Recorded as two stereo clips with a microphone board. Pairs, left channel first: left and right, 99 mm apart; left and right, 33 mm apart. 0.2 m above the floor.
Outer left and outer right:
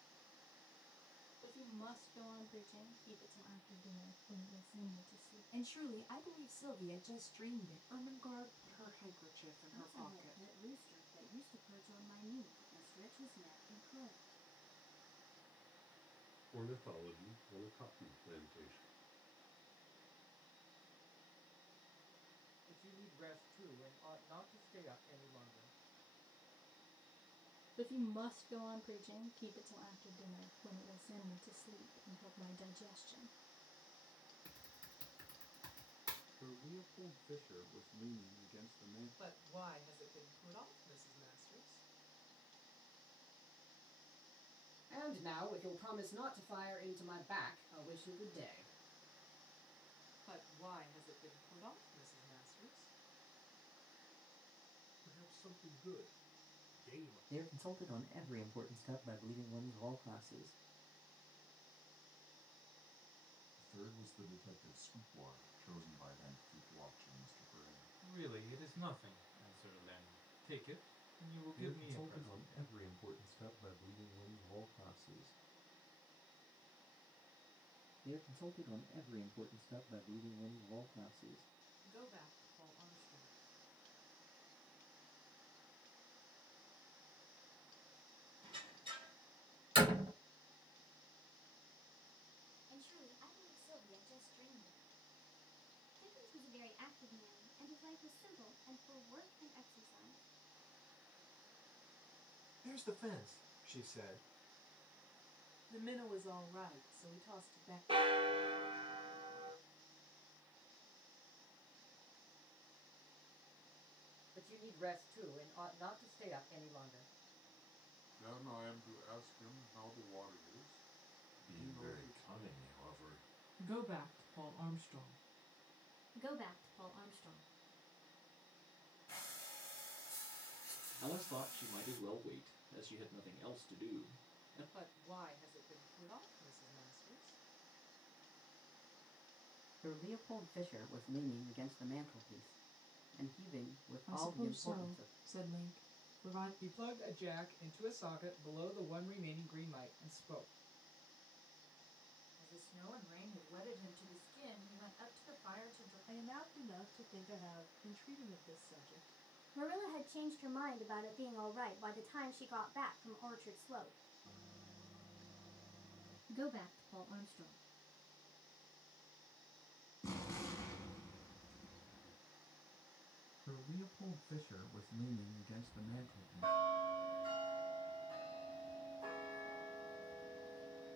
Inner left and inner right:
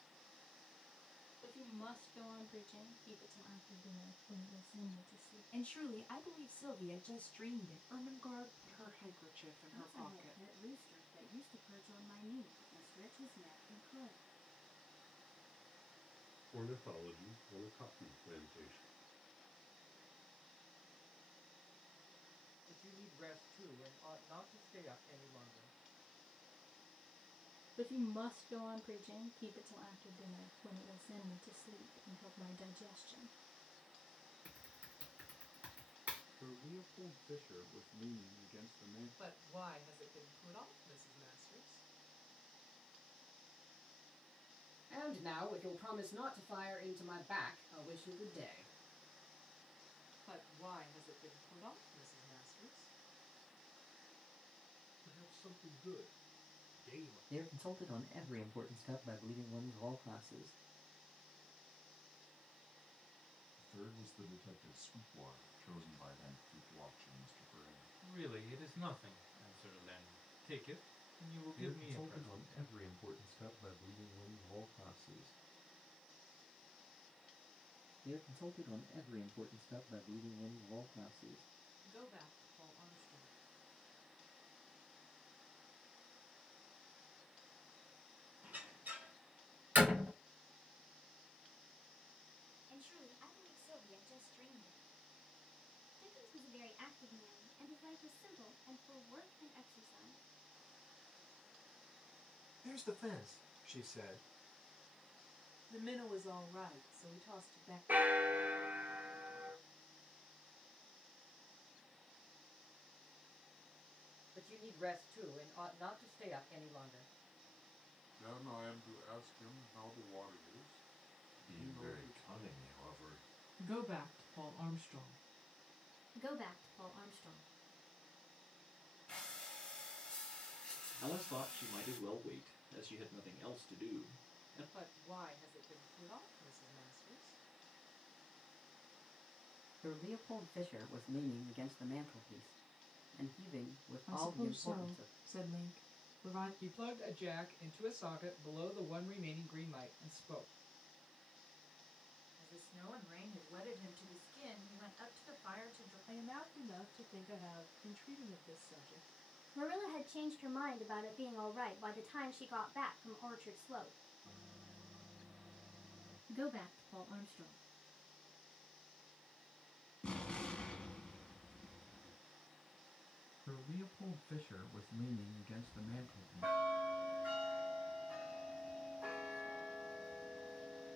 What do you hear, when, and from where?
1.4 s a woman speaking: 40° left (ahead or behind), 1.3 m; by 5.4 s 10° right (ahead or behind), 1.5 m
5.5 s a woman speaking: 40° left (ahead or behind), 1.6 m
7.9 s a woman speaking: 40° right (ahead or behind), 1.5 m
9.7 s a woman speaking: 60° right (ahead or behind), 2 m
16.5 s a man speaking: 15° right (ahead or behind), 1.4 m
22.7 s a woman speaking: 30° right (ahead or behind), 1.6 m
27.8 s a woman speaking: 45° right (ahead or behind), 2 m
34.5 s typing on a keyboard: 45° right (ahead or behind), 1.7 m
36.4 s a man speaking: 35° right (ahead or behind), 1.6 m
39.2 s a woman speaking: 45° right (ahead or behind), 2.5 m
44.9 s a man speaking: 15° right (ahead or behind), 1.6 m
50.3 s a woman speaking: centre (ahead or behind), 1.2 m
55.0 s a man speaking: 5° right (ahead or behind), 1.2 m
57.3 s a man speaking: 30° right (ahead or behind), 1.3 m
63.6 s a man speaking: 25° right (ahead or behind), 1.4 m
68.0 s a man speaking: 35° right (ahead or behind), 1.5 m
71.6 s a man speaking: 35° left (ahead or behind), 1.3 m
78.0 s a man speaking: 45° right (ahead or behind), 2 m
81.8 s a woman speaking: 20° right (ahead or behind), 1.3 m
88.4 s a squeak: 70° right (ahead or behind), 1.2 m
89.8 s a door slam: 70° right (ahead or behind), 2.5 m
92.7 s a woman speaking: 50° right (ahead or behind), 2.5 m
96.0 s a woman speaking: 20° right (ahead or behind), 2 m
102.6 s a man speaking: 15° right (ahead or behind), 1.9 m
105.7 s a woman speaking: 20° right (ahead or behind), 1.1 m
107.9 s a bell: 80° right, 0.6 m
114.3 s a woman speaking: 20° right (ahead or behind), 1.4 m
118.2 s a man speaking: 5° right (ahead or behind), 1.5 m
121.5 s a man speaking: 25° right (ahead or behind), 1.6 m
123.6 s a woman speaking: 25° right (ahead or behind), 1.4 m
126.2 s a woman speaking: 15° right (ahead or behind), 2 m
129.1 s breathing: 30° left (ahead or behind), 1.1 m
131.0 s a man speaking: 50° right (ahead or behind), 1.6 m
134.7 s a woman speaking: 5° right (ahead or behind), 1.3 m
139.8 s a man speaking: 10° right (ahead or behind), 1.2 m
144.1 s a woman speaking: 45° right (ahead or behind), 1.9 m
146.6 s a woman speaking: 35° right (ahead or behind), 1.7 m
152.4 s a woman speaking: 55° right (ahead or behind), 2.5 m
156.1 s a woman speaking: 10° right (ahead or behind), 1.9 m
159.6 s a woman speaking: 25° right (ahead or behind), 1.2 m
164.2 s a microwave: 60° right (ahead or behind), 2.5 m
166.3 s a woman speaking: 50° right (ahead or behind), 2 m
170.0 s an explosion: 35° left (ahead or behind), 0.8 m
173.5 s a man speaking: 50° left (ahead or behind), 1.6 m
175.6 s a bell: 70° right (ahead or behind), 1.4 m